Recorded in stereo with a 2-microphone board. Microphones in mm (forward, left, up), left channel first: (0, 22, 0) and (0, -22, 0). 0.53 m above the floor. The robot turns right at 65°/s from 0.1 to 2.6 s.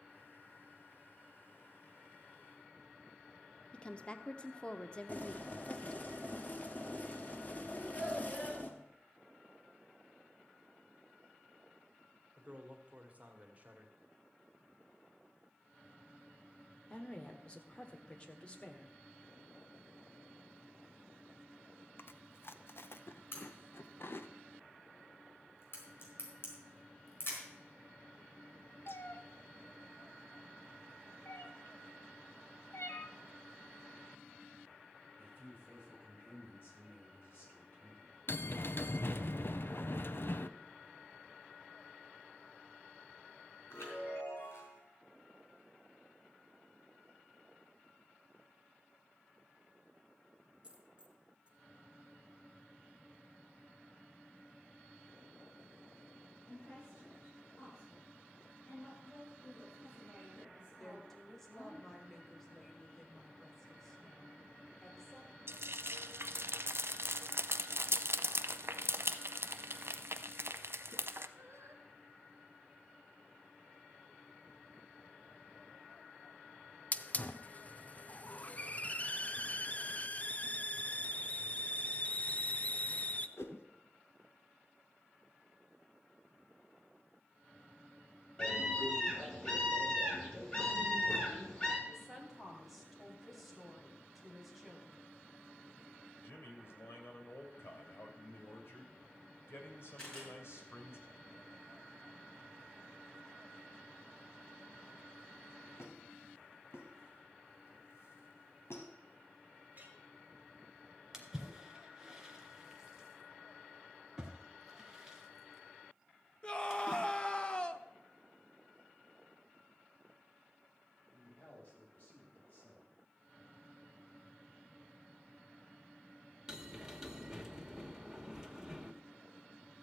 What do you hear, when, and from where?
3.7 s a woman speaking: 25° left (ahead or behind), 0.8 m
5.1 s boiling: 35° left (ahead or behind), 1.4 m
7.7 s a child speaking: 40° left (ahead or behind), 4 m
12.4 s a man speaking: 35° right (ahead or behind), 1.6 m
16.9 s a woman speaking: 25° left (ahead or behind), 1.6 m
22.0 s chewing: 60° left (ahead or behind), 0.7 m
23.3 s a crack: 55° left (ahead or behind), 4.5 m
28.9 s a cat meowing: 60° left (ahead or behind), 0.9 m
35.2 s a man speaking: 45° left (ahead or behind), 7 m
38.3 s a bell: 55° left (ahead or behind), 0.5 m
43.7 s a chime: 65° left (ahead or behind), 3.5 m
50.6 s a dropped coin: 20° right (ahead or behind), 1.4 m
56.5 s a woman speaking: 40° left (ahead or behind), 7 m
60.8 s a woman speaking: 5° left (ahead or behind), 2 m
65.5 s frying: 65° right (ahead or behind), 0.6 m
71.4 s singing: 80° right, 1.3 m
76.9 s a hiss: 35° left (ahead or behind), 0.5 m
83.4 s a whoosh: 70° left (ahead or behind), 0.9 m
88.4 s a scream: 20° left (ahead or behind), 5 m
91.9 s a woman speaking: centre (ahead or behind), 3 m
96.2 s a man speaking: 55° left (ahead or behind), 3 m
100.0 s a camera shutter: 25° left (ahead or behind), 5 m
105.8 s a squeak: 65° left (ahead or behind), 3 m
109.7 s a clink: 40° right (ahead or behind), 1.9 m
111.1 s a splash: 15° right (ahead or behind), 1.7 m
116.4 s a scream: 20° left (ahead or behind), 0.6 m
121.1 s a man speaking: 35° left (ahead or behind), 3 m
126.5 s a bell: 10° right (ahead or behind), 1.1 m